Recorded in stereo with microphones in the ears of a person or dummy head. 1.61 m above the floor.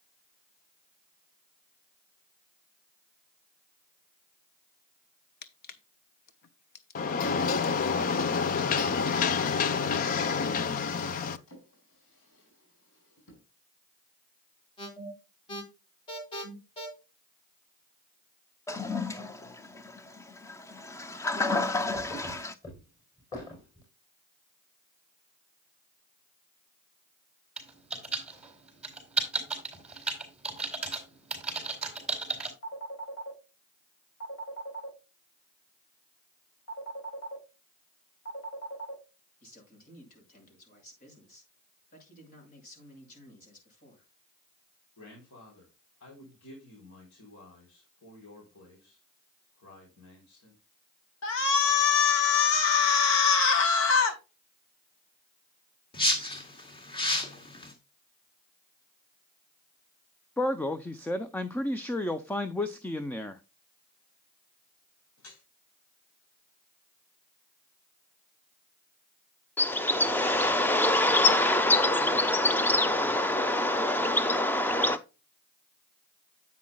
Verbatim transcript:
He still continued to attend to his wife's business, but he did not make so many journeys as before. "Grandfather, I would give you my two eyes for your place," cried Manston. "Bargle," he said, "I'm pretty sure you'll find whiskey in there."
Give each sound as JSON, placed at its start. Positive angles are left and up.
{"t": 5.4, "sound": "crushing", "side_deg": 60, "distance_m": 0.9}
{"t": 7.0, "sound": "a sliding door", "side_deg": 40, "distance_m": 0.8}
{"t": 11.5, "sound": "a drawer", "side_deg": 75, "distance_m": 5.0}
{"t": 14.8, "sound": "an alarm", "side_deg": 25, "distance_m": 3.5}
{"t": 18.7, "sound": "a toilet flushing", "side_deg": 20, "distance_m": 0.7}
{"t": 21.9, "sound": "a thud", "side_deg": 25, "distance_m": 6.0}
{"t": 27.6, "sound": "typing on a keyboard", "side_deg": -5, "distance_m": 4.0}
{"t": 32.6, "sound": "a phone ringing", "side_deg": 55, "distance_m": 5.0}
{"t": 39.4, "sound": "a man speaking", "side_deg": 45, "distance_m": 6.0}
{"t": 45.0, "sound": "a man speaking", "side_deg": 80, "distance_m": 4.0}
{"t": 51.2, "sound": "a shout", "side_deg": 90, "distance_m": 2.0}
{"t": 55.9, "sound": "a whoosh", "side_deg": 35, "distance_m": 2.0}
{"t": 60.4, "sound": "a man speaking", "side_deg": 10, "distance_m": 0.6}
{"t": 65.2, "sound": "dripping", "side_deg": 85, "distance_m": 6.5}
{"t": 69.6, "sound": "a bird", "side_deg": 15, "distance_m": 0.6}